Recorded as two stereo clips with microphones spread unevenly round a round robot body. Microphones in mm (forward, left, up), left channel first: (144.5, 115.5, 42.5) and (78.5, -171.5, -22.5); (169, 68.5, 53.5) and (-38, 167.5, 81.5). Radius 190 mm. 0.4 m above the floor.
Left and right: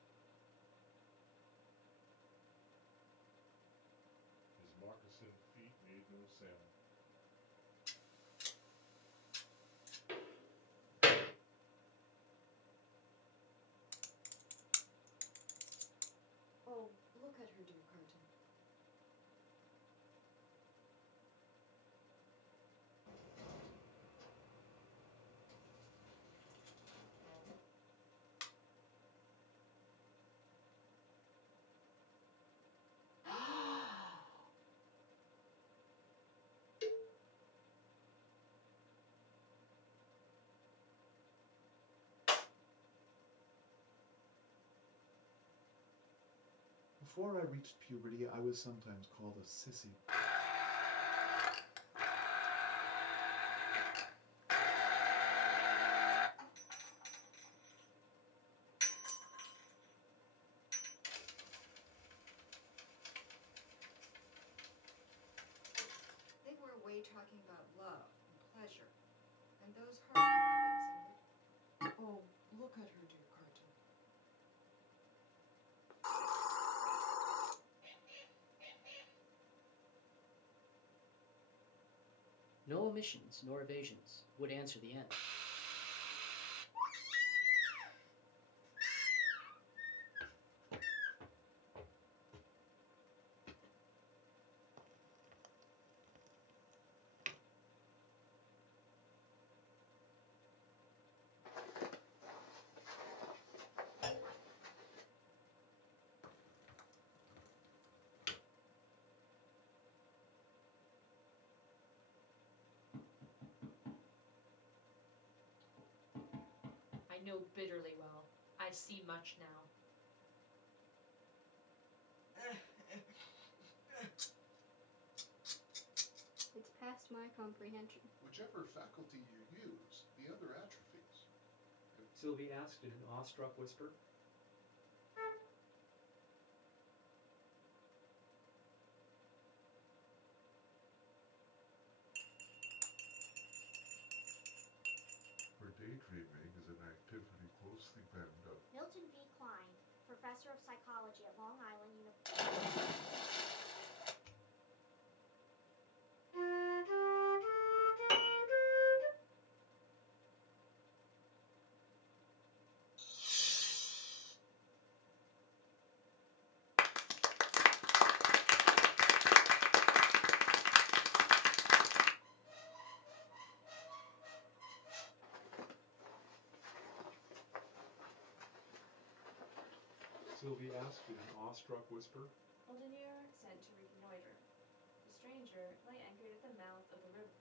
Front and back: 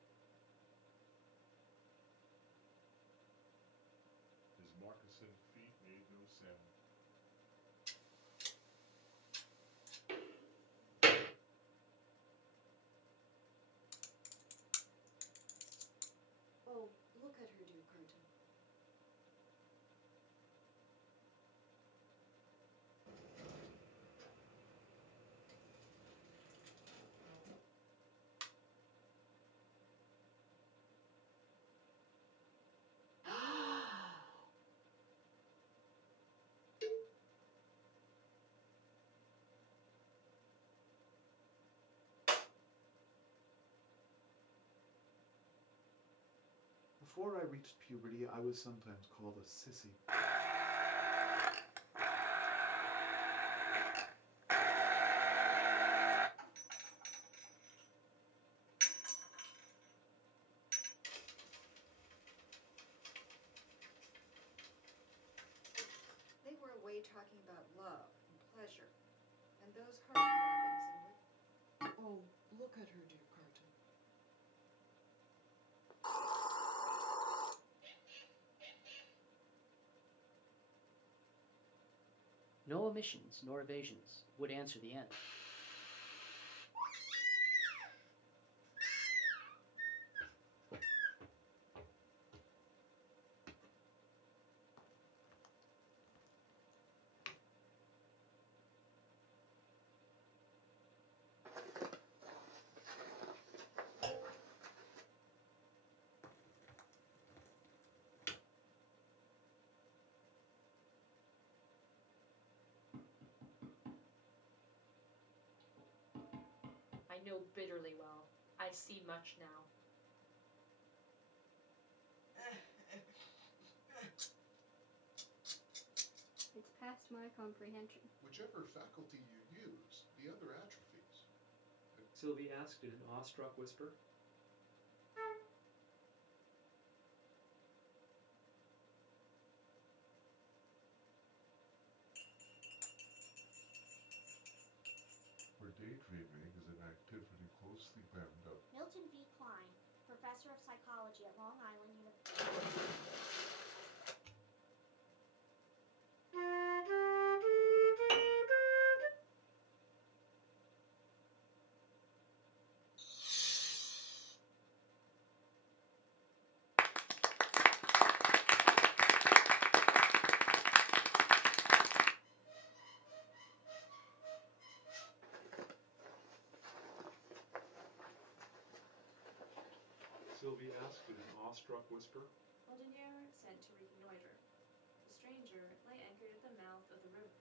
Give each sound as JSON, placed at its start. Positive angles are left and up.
{"t": 4.6, "sound": "a man speaking", "azimuth_deg": 135, "distance_m": 0.9}
{"t": 7.9, "sound": "scissors", "azimuth_deg": 90, "distance_m": 3.0}
{"t": 10.1, "sound": "a door slam", "azimuth_deg": -160, "distance_m": 0.9}
{"t": 13.9, "sound": "typing on a keyboard", "azimuth_deg": -10, "distance_m": 0.7}
{"t": 16.7, "sound": "a woman speaking", "azimuth_deg": -170, "distance_m": 1.1}
{"t": 23.1, "sound": "a cupboard door", "azimuth_deg": 125, "distance_m": 1.6}
{"t": 28.4, "sound": "a ringtone", "azimuth_deg": 85, "distance_m": 1.6}
{"t": 33.2, "sound": "a gasp", "azimuth_deg": 135, "distance_m": 1.3}
{"t": 36.8, "sound": "a cowbell", "azimuth_deg": 25, "distance_m": 3.0}
{"t": 42.3, "sound": "breaking glass", "azimuth_deg": 100, "distance_m": 2.5}
{"t": 47.0, "sound": "a man speaking", "azimuth_deg": -105, "distance_m": 0.8}
{"t": 50.1, "sound": "a blender", "azimuth_deg": 70, "distance_m": 0.7}
{"t": 56.4, "sound": "a doorbell", "azimuth_deg": 165, "distance_m": 2.0}
{"t": 61.0, "sound": "a crack", "azimuth_deg": 25, "distance_m": 2.5}
{"t": 66.4, "sound": "a woman speaking", "azimuth_deg": 55, "distance_m": 2.5}
{"t": 70.2, "sound": "a clunk", "azimuth_deg": -100, "distance_m": 1.4}
{"t": 72.0, "sound": "a woman speaking", "azimuth_deg": 110, "distance_m": 1.3}
{"t": 75.9, "sound": "a hiss", "azimuth_deg": 40, "distance_m": 0.9}
{"t": 77.8, "sound": "a squeak", "azimuth_deg": -175, "distance_m": 1.1}
{"t": 82.7, "sound": "a man speaking", "azimuth_deg": 30, "distance_m": 0.8}
{"t": 85.1, "sound": "a hiss", "azimuth_deg": -65, "distance_m": 0.6}
{"t": 86.8, "sound": "a baby crying", "azimuth_deg": 95, "distance_m": 2.5}
{"t": 90.2, "sound": "footsteps", "azimuth_deg": -100, "distance_m": 0.6}
{"t": 94.8, "sound": "a crack", "azimuth_deg": -35, "distance_m": 0.6}
{"t": 101.5, "sound": "footsteps", "azimuth_deg": 75, "distance_m": 1.8}
{"t": 104.0, "sound": "a clunk", "azimuth_deg": 85, "distance_m": 2.5}
{"t": 106.2, "sound": "a crack", "azimuth_deg": 55, "distance_m": 2.0}
{"t": 112.9, "sound": "tapping", "azimuth_deg": 175, "distance_m": 1.5}
{"t": 117.1, "sound": "a woman speaking", "azimuth_deg": 50, "distance_m": 2.5}
{"t": 122.3, "sound": "crying", "azimuth_deg": 30, "distance_m": 2.5}
{"t": 124.2, "sound": "scissors", "azimuth_deg": 85, "distance_m": 3.0}
{"t": 126.5, "sound": "a woman speaking", "azimuth_deg": -75, "distance_m": 0.8}
{"t": 128.2, "sound": "a man speaking", "azimuth_deg": 110, "distance_m": 2.5}
{"t": 132.2, "sound": "a man speaking", "azimuth_deg": 145, "distance_m": 1.0}
{"t": 135.2, "sound": "a flute", "azimuth_deg": 65, "distance_m": 0.9}
{"t": 142.2, "sound": "cutlery clinking", "azimuth_deg": -75, "distance_m": 1.0}
{"t": 145.6, "sound": "a man speaking", "azimuth_deg": 100, "distance_m": 3.5}
{"t": 148.7, "sound": "a woman speaking", "azimuth_deg": -165, "distance_m": 0.9}
{"t": 152.2, "sound": "a splash", "azimuth_deg": 0, "distance_m": 0.9}
{"t": 154.2, "sound": "a pop", "azimuth_deg": 85, "distance_m": 0.6}
{"t": 156.3, "sound": "a flute", "azimuth_deg": 120, "distance_m": 0.9}
{"t": 158.1, "sound": "a piano", "azimuth_deg": -150, "distance_m": 1.2}
{"t": 163.0, "sound": "laughter", "azimuth_deg": 5, "distance_m": 1.9}
{"t": 166.8, "sound": "a clap", "azimuth_deg": 45, "distance_m": 0.6}
{"t": 172.2, "sound": "a squeak", "azimuth_deg": 0, "distance_m": 1.9}
{"t": 175.2, "sound": "footsteps", "azimuth_deg": 110, "distance_m": 1.8}
{"t": 180.3, "sound": "a man speaking", "azimuth_deg": 175, "distance_m": 2.0}
{"t": 182.7, "sound": "a woman speaking", "azimuth_deg": 160, "distance_m": 2.0}